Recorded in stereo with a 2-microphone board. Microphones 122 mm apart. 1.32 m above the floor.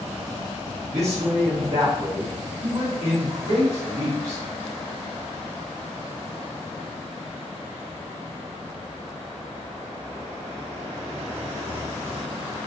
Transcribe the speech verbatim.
this way and that way, he went in great leaps.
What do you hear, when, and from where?
0.9 s a man speaking: 65° right (ahead or behind), 0.8 m